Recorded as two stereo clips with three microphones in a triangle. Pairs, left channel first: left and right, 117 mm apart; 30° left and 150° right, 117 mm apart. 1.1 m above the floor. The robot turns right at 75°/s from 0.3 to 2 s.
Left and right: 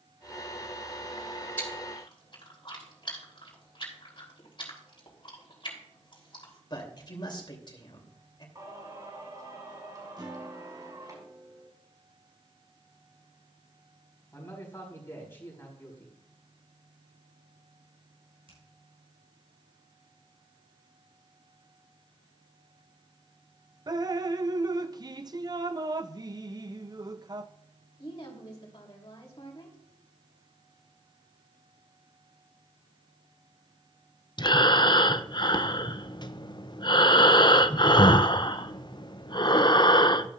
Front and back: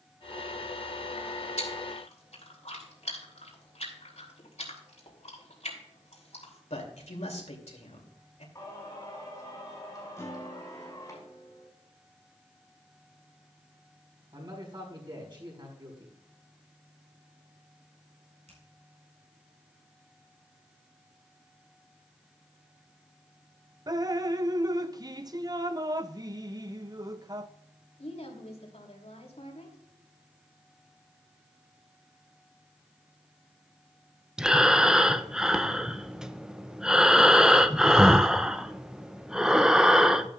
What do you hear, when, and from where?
1.6 s chewing: 10° left, 3 m; by 6.6 s 45° left, 3 m
6.7 s a man speaking: 40° left, 3 m
8.6 s singing: 30° right, 6 m
10.2 s a guitar: 35° right, 2.5 m
14.3 s a man speaking: 160° left, 5 m
18.5 s a finger snap: 130° right, 6 m
23.9 s dripping: 120° right, 0.5 m
28.0 s a woman speaking: 40° left, 3 m
34.4 s breathing: 130° left, 0.5 m